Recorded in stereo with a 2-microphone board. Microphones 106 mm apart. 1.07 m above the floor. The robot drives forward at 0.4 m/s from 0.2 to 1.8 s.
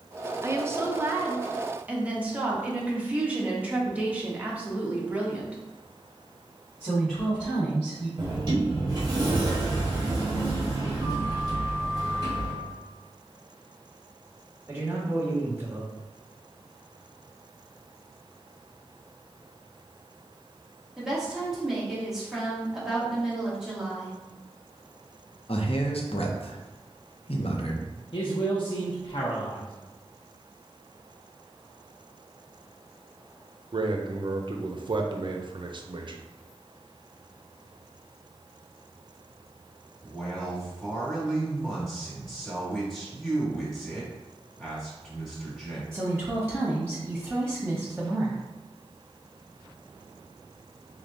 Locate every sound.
0.4 s a woman speaking: 30° right (ahead or behind), 0.6 m; by 5.6 s 15° right (ahead or behind), 1.1 m
6.8 s a woman speaking: 10° left (ahead or behind), 1.7 m
8.2 s a sliding door: 40° right (ahead or behind), 1.4 m
14.7 s a man speaking: 20° right (ahead or behind), 1.5 m
21.0 s a woman speaking: 5° right (ahead or behind), 1.6 m
25.5 s a man speaking: 65° left (ahead or behind), 0.7 m
28.1 s a man speaking: 50° left (ahead or behind), 0.7 m
33.7 s a man speaking: 50° right (ahead or behind), 0.6 m
40.0 s a man speaking: centre (ahead or behind), 1.8 m
45.9 s a woman speaking: 5° left (ahead or behind), 1.0 m